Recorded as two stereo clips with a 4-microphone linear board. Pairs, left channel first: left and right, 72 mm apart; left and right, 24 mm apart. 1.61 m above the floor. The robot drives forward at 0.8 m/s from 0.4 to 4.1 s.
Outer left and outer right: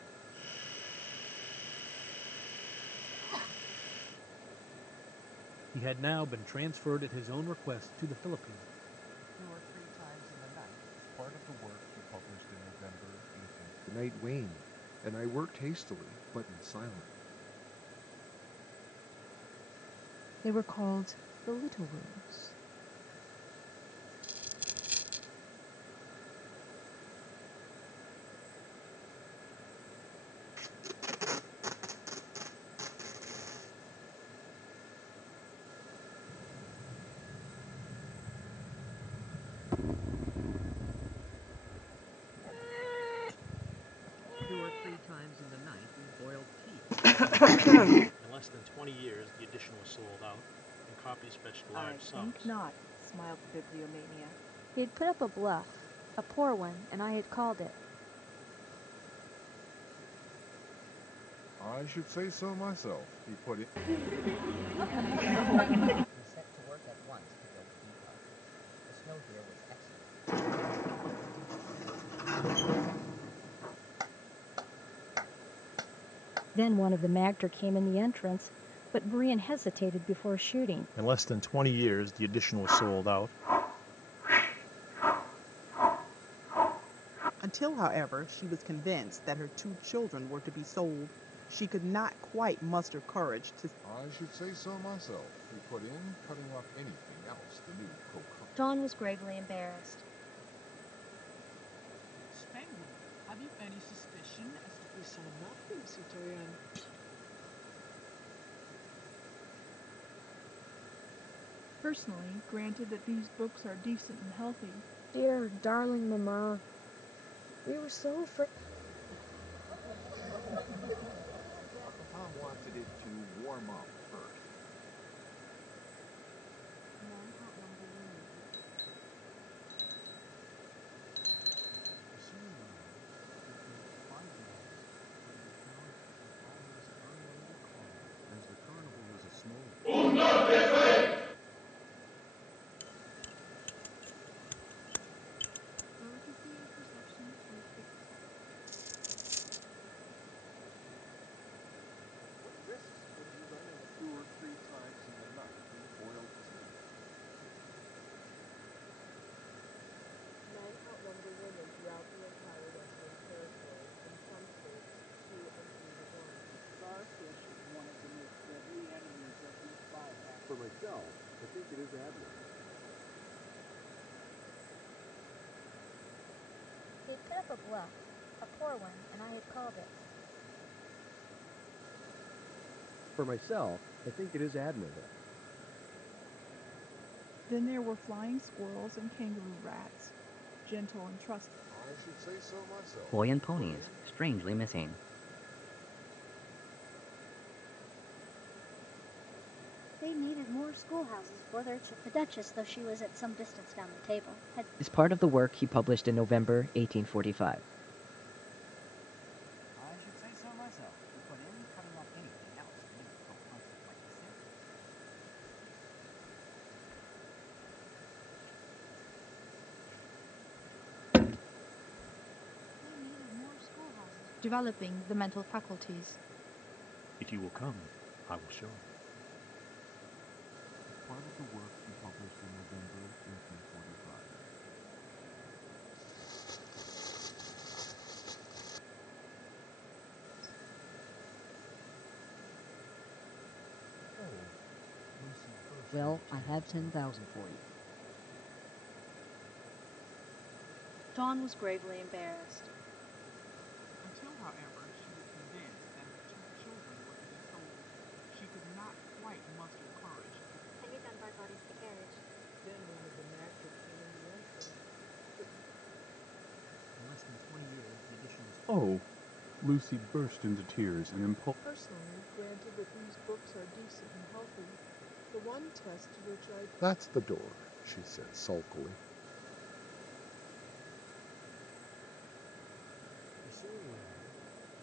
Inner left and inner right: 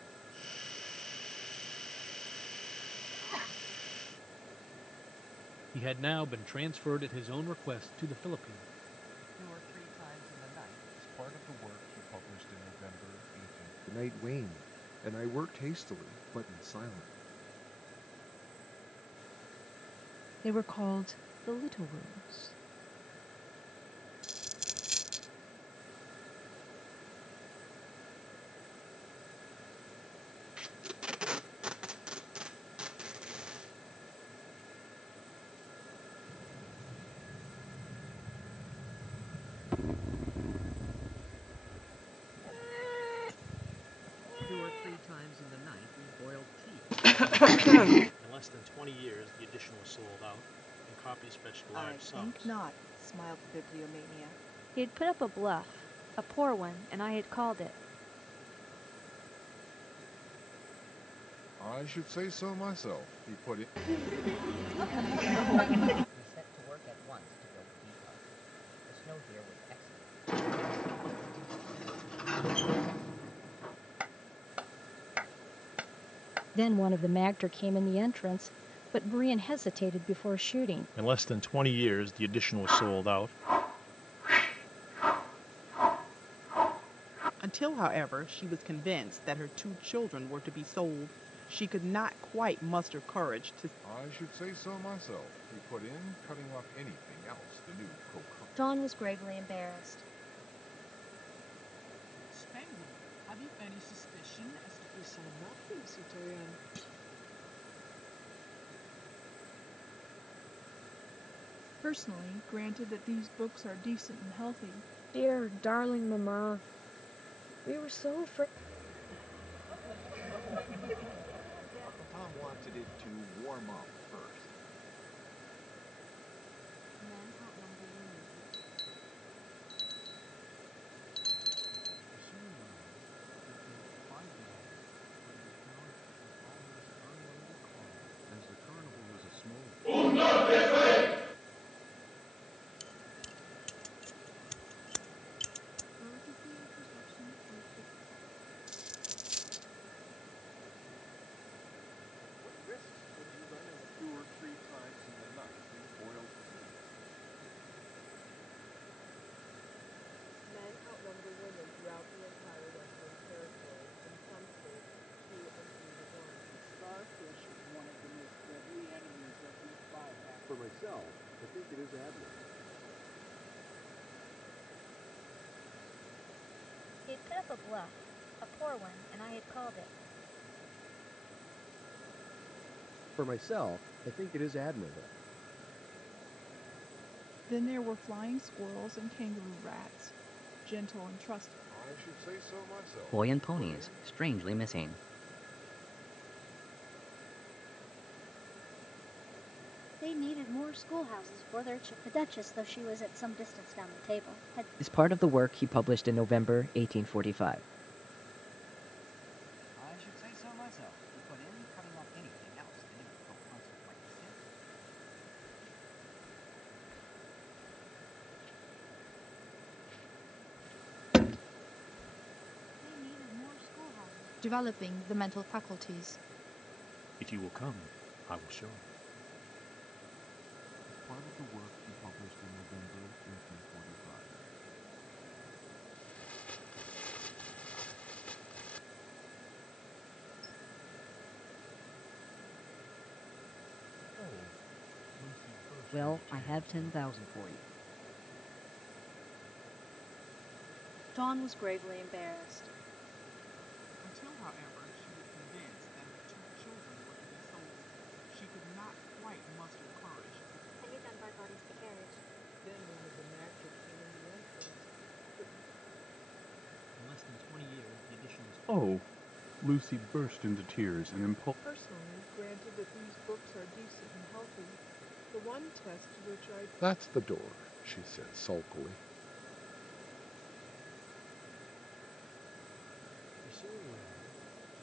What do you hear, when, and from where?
3.1 s a sneeze: 75° right (ahead or behind)
5.7 s a man speaking: 45° right (ahead or behind)
9.4 s a man speaking: 55° right (ahead or behind)
11.0 s a man speaking: 35° right (ahead or behind)
13.9 s a man speaking: 10° right (ahead or behind)
20.4 s a woman speaking: 45° left (ahead or behind)
24.2 s a dropped coin: 25° right (ahead or behind)
30.6 s tape being pulled: 45° right (ahead or behind)
36.3 s an explosion: 55° right (ahead or behind)
42.3 s a cat meowing: 5° left (ahead or behind)
44.5 s a man speaking: 20° right (ahead or behind)
46.9 s throat clearing: 40° left (ahead or behind)
48.2 s a man speaking: 15° left (ahead or behind)
51.7 s a woman speaking: 30° left (ahead or behind)
54.8 s a woman speaking: 55° right (ahead or behind)
61.6 s a man speaking: 35° left (ahead or behind)
63.8 s laughter: 25° right (ahead or behind)
66.2 s a man speaking: 55° right (ahead or behind)
70.3 s a sliding door: 40° left (ahead or behind)
74.0 s a clap: 75° right (ahead or behind)
76.5 s a woman speaking: 30° left (ahead or behind)
81.0 s a man speaking: 50° left (ahead or behind)
82.7 s a whoosh: 35° left (ahead or behind)
87.4 s a woman speaking: 50° right (ahead or behind)
93.8 s a man speaking: 85° left
98.6 s a woman speaking: 15° left (ahead or behind)
102.3 s a woman speaking: 15° left (ahead or behind)
104.9 s a woman speaking: 5° left (ahead or behind)
106.8 s a clunk: centre (ahead or behind)
111.8 s a woman speaking: 25° right (ahead or behind)
115.1 s a woman speaking: 50° left (ahead or behind)
118.6 s laughter: 85° right
122.1 s a man speaking: 35° left (ahead or behind)
127.0 s a woman speaking: 60° right (ahead or behind)
128.5 s a bell: 35° left (ahead or behind)
132.1 s a man speaking: 70° right (ahead or behind)
138.3 s a man speaking: 55° right (ahead or behind)
139.8 s a shout: 5° left (ahead or behind)
142.8 s keys jangling: 30° left (ahead or behind)
146.0 s a woman speaking: 10° right (ahead or behind)
148.7 s a dropped coin: 40° right (ahead or behind)
152.4 s a man speaking: 60° left (ahead or behind)
154.0 s a man speaking: 80° right
160.4 s a woman speaking: 70° left (ahead or behind)
166.5 s a woman speaking: 35° right (ahead or behind)
170.5 s a man speaking: 35° right (ahead or behind)
177.1 s a woman speaking: 60° left (ahead or behind)
183.2 s a man speaking: 25° right (ahead or behind)
187.5 s a woman speaking: 35° right (ahead or behind)
191.7 s a man speaking: 65° right (ahead or behind)
193.1 s a man speaking: 30° left (ahead or behind)
200.0 s a woman speaking: 40° left (ahead or behind)
202.1 s a woman speaking: 5° right (ahead or behind)
204.8 s a man speaking: 10° right (ahead or behind)
209.8 s a man speaking: 40° left (ahead or behind)
215.4 s footsteps: 30° left (ahead or behind); by 222.1 s 45° left (ahead or behind)
221.1 s a thud: 25° right (ahead or behind)
222.8 s a woman speaking: 80° right
224.4 s a woman speaking: 20° left (ahead or behind)
227.2 s a man speaking: 25° left (ahead or behind)
230.9 s a man speaking: 35° left (ahead or behind)
235.9 s tearing paper: 80° left
240.4 s a squeak: 40° left (ahead or behind)
244.2 s a man speaking: 90° left
245.9 s a woman speaking: 75° left (ahead or behind)
251.2 s a woman speaking: 10° right (ahead or behind)
254.0 s a woman speaking: 20° left (ahead or behind)
260.8 s a woman speaking: 10° right (ahead or behind)
262.6 s a woman speaking: 30° right (ahead or behind)
264.6 s cutlery clinking: 70° right (ahead or behind)
267.0 s a man speaking: 40° right (ahead or behind)
268.7 s a man speaking: 80° right
271.6 s a woman speaking: 85° left
276.8 s a man speaking: 50° left (ahead or behind)
283.4 s a man speaking: 50° right (ahead or behind)